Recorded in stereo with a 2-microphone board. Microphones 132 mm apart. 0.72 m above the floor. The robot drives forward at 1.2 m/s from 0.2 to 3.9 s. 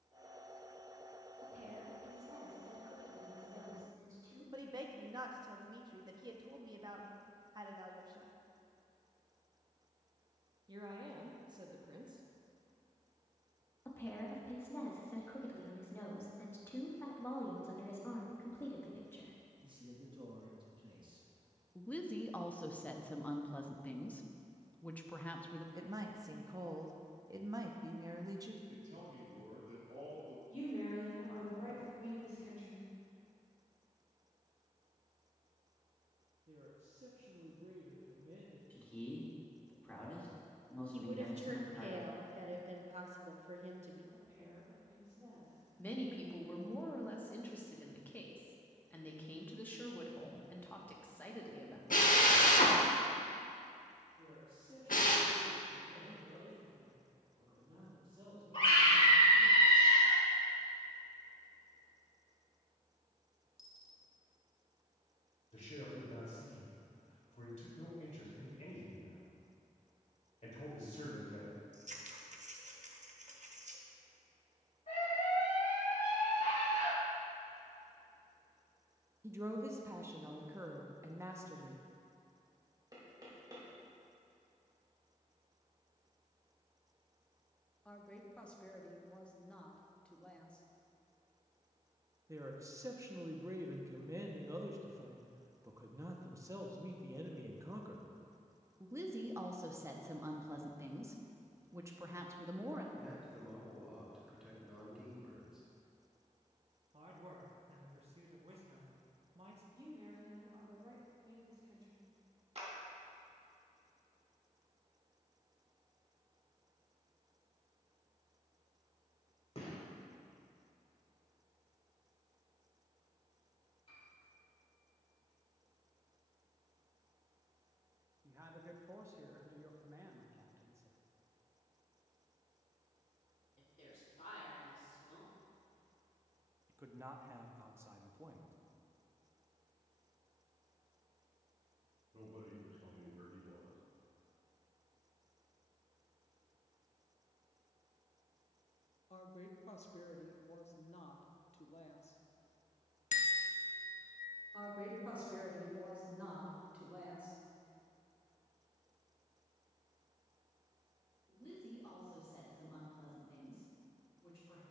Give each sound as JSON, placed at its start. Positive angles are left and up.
{"t": 1.4, "sound": "a woman speaking", "side_deg": -70, "distance_m": 1.4}
{"t": 4.5, "sound": "a woman speaking", "side_deg": -30, "distance_m": 0.7}
{"t": 10.7, "sound": "a woman speaking", "side_deg": -30, "distance_m": 0.6}
{"t": 13.8, "sound": "a woman speaking", "side_deg": 15, "distance_m": 1.2}
{"t": 19.6, "sound": "a man speaking", "side_deg": -35, "distance_m": 1.0}
{"t": 21.8, "sound": "a woman speaking", "side_deg": 10, "distance_m": 0.5}
{"t": 25.7, "sound": "a woman speaking", "side_deg": -25, "distance_m": 0.6}
{"t": 28.7, "sound": "a man speaking", "side_deg": -65, "distance_m": 1.7}
{"t": 30.5, "sound": "a woman speaking", "side_deg": 65, "distance_m": 2.5}
{"t": 36.5, "sound": "a man speaking", "side_deg": -55, "distance_m": 0.8}
{"t": 38.7, "sound": "a man speaking", "side_deg": 10, "distance_m": 1.5}
{"t": 40.9, "sound": "a woman speaking", "side_deg": -55, "distance_m": 0.9}
{"t": 44.1, "sound": "a woman speaking", "side_deg": -25, "distance_m": 1.5}
{"t": 45.8, "sound": "a woman speaking", "side_deg": 15, "distance_m": 0.9}
{"t": 51.9, "sound": "a drill", "side_deg": 85, "distance_m": 0.9}
{"t": 54.2, "sound": "a man speaking", "side_deg": -35, "distance_m": 2.0}
{"t": 58.5, "sound": "a scream", "side_deg": 45, "distance_m": 2.5}
{"t": 63.6, "sound": "a dropped coin", "side_deg": 0, "distance_m": 0.9}
{"t": 65.5, "sound": "a man speaking", "side_deg": 60, "distance_m": 2.5}
{"t": 71.7, "sound": "scissors", "side_deg": -60, "distance_m": 0.7}
{"t": 74.9, "sound": "a scream", "side_deg": 55, "distance_m": 1.5}
{"t": 79.2, "sound": "a woman speaking", "side_deg": -20, "distance_m": 0.6}
{"t": 82.9, "sound": "knocking", "side_deg": -30, "distance_m": 2.0}
{"t": 87.8, "sound": "a woman speaking", "side_deg": 10, "distance_m": 0.9}
{"t": 92.3, "sound": "a man speaking", "side_deg": -25, "distance_m": 0.7}
{"t": 98.8, "sound": "a woman speaking", "side_deg": -20, "distance_m": 0.6}
{"t": 103.0, "sound": "a man speaking", "side_deg": -5, "distance_m": 2.5}
{"t": 106.9, "sound": "a man speaking", "side_deg": -50, "distance_m": 0.9}
{"t": 109.7, "sound": "a woman speaking", "side_deg": -35, "distance_m": 2.0}
{"t": 112.5, "sound": "a clap", "side_deg": -50, "distance_m": 1.7}
{"t": 119.5, "sound": "a gunshot", "side_deg": 50, "distance_m": 2.5}
{"t": 123.9, "sound": "a piano", "side_deg": 40, "distance_m": 3.0}
{"t": 128.2, "sound": "a man speaking", "side_deg": -20, "distance_m": 0.7}
{"t": 133.6, "sound": "a woman speaking", "side_deg": 70, "distance_m": 2.5}
{"t": 136.7, "sound": "a man speaking", "side_deg": -20, "distance_m": 0.6}
{"t": 142.1, "sound": "a man speaking", "side_deg": -50, "distance_m": 2.0}
{"t": 149.1, "sound": "a woman speaking", "side_deg": 55, "distance_m": 0.7}
{"t": 153.1, "sound": "a bell", "side_deg": 65, "distance_m": 0.6}
{"t": 154.5, "sound": "a woman speaking", "side_deg": -10, "distance_m": 2.5}
{"t": 161.3, "sound": "a woman speaking", "side_deg": 25, "distance_m": 2.5}